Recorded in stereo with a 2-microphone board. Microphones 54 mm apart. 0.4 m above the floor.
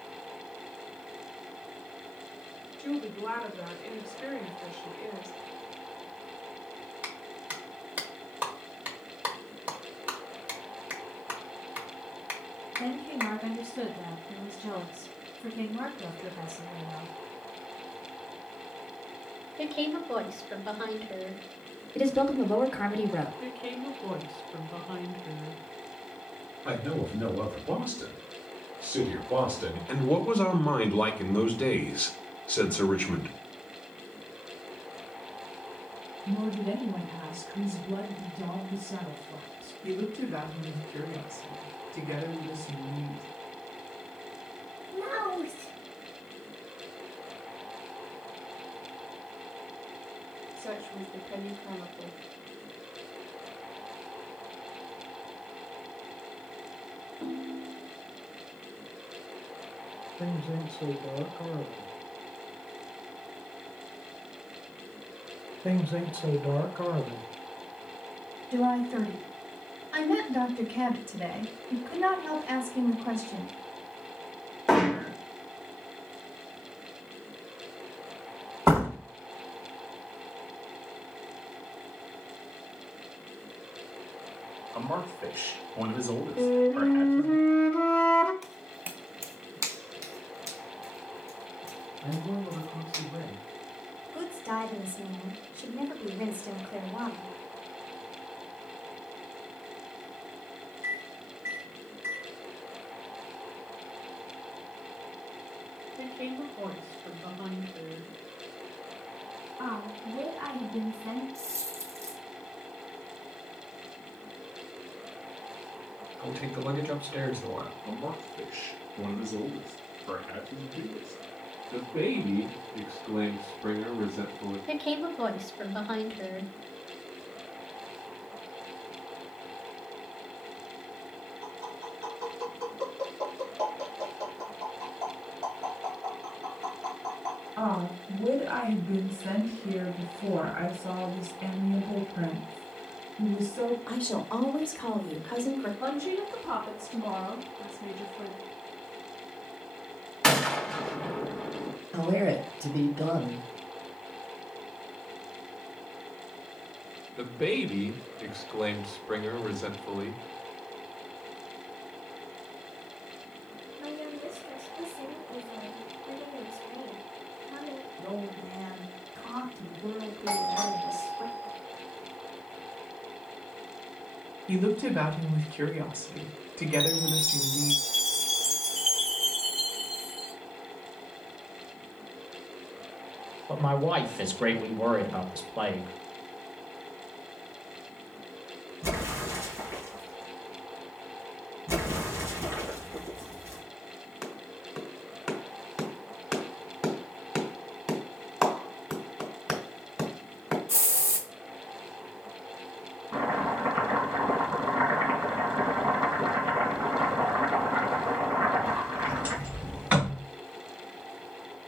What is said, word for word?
She will be glad of that, inexperienced as she is. Then King Mark understood that and was jealous, for King Mark loved her passively well. There came a voice from behind her. It is built on the lower Carmody Road. There came a voice from behind her. I know of no other Boston. City of Boston. And what was our mind like in those days? Said Sir Richmond. Nor did anyone ask whose blood bedaubed the saddle flaps. He looked about him with curiosity. Together we listened to news. Mouse! Such was the Penny Chronicle. Things ain't so dark, are they? Things ain't so dark, are they? July thirtieth. I met Doctor Cabot today and could not help asking the question. A markfish, one of his oldest, perhaps. And one of a costly way. Goods died in this manner should never be rinsed in clear water. There came a voice from behind her. Ah, would I have been sent? I'll take the luggage upstairs a while. A markfish, one of his oldest, perhaps his biggest. The baby, exclaimed Springer resentfully. There came a voice from behind her. Ah, would I had been sent here before I saw this amiable prince, who was so... I shall always call you Cousin Grip. Lunching at the Poppets tomorrow, asked Major Flint. I'll wear it to be done. The baby, exclaimed Springer resentfully. My young mistress listened easily, and it was great. Mother, the old man talked and whirlpool out of the sweat. He looked about him with curiosity. Together with us indeed. But my wife is greatly worried about this plague.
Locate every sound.
2.8 s a woman speaking: 10° left (ahead or behind), 1.0 m
7.0 s a clap: 35° right (ahead or behind), 1.3 m
12.8 s a woman speaking: 40° right (ahead or behind), 2.5 m
19.6 s a woman speaking: 15° right (ahead or behind), 1.2 m
21.9 s a woman speaking: 15° left (ahead or behind), 0.8 m
23.4 s a woman speaking: centre (ahead or behind), 0.8 m
26.6 s a man speaking: 35° right (ahead or behind), 1.2 m
29.9 s a man speaking: 25° left (ahead or behind), 0.8 m
36.2 s a woman speaking: 60° right (ahead or behind), 3 m
39.8 s a woman speaking: 70° right (ahead or behind), 3 m
44.9 s a child speaking: 55° right (ahead or behind), 2.5 m
50.6 s a woman speaking: 50° right (ahead or behind), 1.8 m
57.2 s a ringtone: 20° right (ahead or behind), 0.7 m
60.2 s a man speaking: 15° left (ahead or behind), 0.8 m
65.6 s a man speaking: 35° right (ahead or behind), 0.9 m
68.5 s a woman speaking: 45° right (ahead or behind), 1.8 m
74.7 s hammering: centre (ahead or behind), 0.9 m
78.7 s a door slam: 55° right (ahead or behind), 1.5 m
84.7 s a man speaking: 45° right (ahead or behind), 1.7 m
86.4 s a flute: 20° left (ahead or behind), 0.6 m
88.4 s footsteps: centre (ahead or behind), 0.6 m; by 93.0 s 65° right (ahead or behind), 3 m
92.0 s a man speaking: 30° right (ahead or behind), 2 m
94.1 s a woman speaking: 30° right (ahead or behind), 1.2 m
100.8 s a microwave: 55° right (ahead or behind), 2 m
106.0 s a woman speaking: 55° right (ahead or behind), 1.8 m
109.6 s a woman speaking: 55° right (ahead or behind), 3.5 m
111.3 s a dropped coin: 65° right (ahead or behind), 1.3 m
116.2 s a man speaking: 35° right (ahead or behind), 1.5 m
117.8 s a man speaking: 70° right (ahead or behind), 3 m
121.7 s a man speaking: 60° right (ahead or behind), 1.9 m
124.7 s a woman speaking: centre (ahead or behind), 0.9 m
131.4 s tapping: 75° right (ahead or behind), 3.5 m
137.6 s a woman speaking: 75° right (ahead or behind), 3 m
143.9 s a woman speaking: 25° left (ahead or behind), 1.1 m
145.8 s a woman speaking: 45° right (ahead or behind), 2.5 m
150.2 s a gunshot: 10° left (ahead or behind), 0.6 m
151.9 s a man speaking: 60° right (ahead or behind), 1.9 m
157.2 s a man speaking: 5° left (ahead or behind), 0.9 m
163.8 s a woman speaking: 55° right (ahead or behind), 2.5 m
168.0 s a woman speaking: 65° right (ahead or behind), 3 m
170.3 s a doorbell: 35° right (ahead or behind), 2 m
174.5 s a woman speaking: 35° right (ahead or behind), 1.1 m
176.7 s a chime: 10° right (ahead or behind), 0.6 m
183.5 s a man speaking: 20° right (ahead or behind), 0.9 m
188.8 s an explosion: 60° right (ahead or behind), 3 m
194.2 s a clap: 5° right (ahead or behind), 1.4 m
200.7 s a hiss: 60° right (ahead or behind), 1.6 m
203.1 s chopping: 45° right (ahead or behind), 2 m
209.1 s a sliding door: 30° right (ahead or behind), 2.0 m